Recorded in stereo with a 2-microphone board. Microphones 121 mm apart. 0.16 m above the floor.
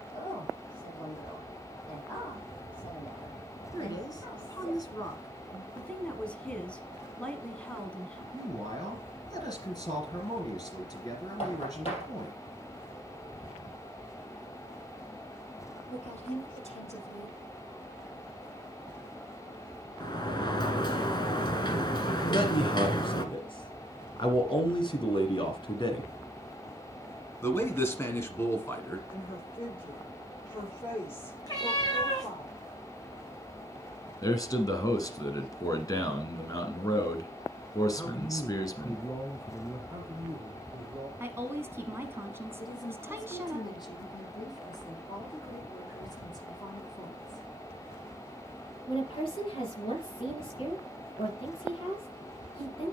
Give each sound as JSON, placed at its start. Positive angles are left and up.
{"t": 0.1, "sound": "a woman speaking", "side_deg": 45, "distance_m": 5.5}
{"t": 3.7, "sound": "a woman speaking", "side_deg": 30, "distance_m": 1.8}
{"t": 5.8, "sound": "a woman speaking", "side_deg": 10, "distance_m": 1.2}
{"t": 8.3, "sound": "a man speaking", "side_deg": 35, "distance_m": 3.0}
{"t": 11.4, "sound": "knocking", "side_deg": 50, "distance_m": 4.0}
{"t": 15.9, "sound": "a woman speaking", "side_deg": 60, "distance_m": 4.5}
{"t": 20.0, "sound": "a sliding door", "side_deg": 40, "distance_m": 1.0}
{"t": 22.2, "sound": "a man speaking", "side_deg": 45, "distance_m": 1.8}
{"t": 27.4, "sound": "a man speaking", "side_deg": 20, "distance_m": 1.5}
{"t": 29.1, "sound": "a woman speaking", "side_deg": 50, "distance_m": 6.0}
{"t": 31.5, "sound": "a cat meowing", "side_deg": 30, "distance_m": 1.5}
{"t": 34.2, "sound": "a man speaking", "side_deg": 30, "distance_m": 1.3}
{"t": 38.0, "sound": "a man speaking", "side_deg": 30, "distance_m": 1.4}
{"t": 39.9, "sound": "a man speaking", "side_deg": -20, "distance_m": 2.5}
{"t": 41.2, "sound": "a woman speaking", "side_deg": -20, "distance_m": 1.1}
{"t": 42.6, "sound": "a woman speaking", "side_deg": 35, "distance_m": 5.5}
{"t": 48.9, "sound": "a woman speaking", "side_deg": 45, "distance_m": 4.0}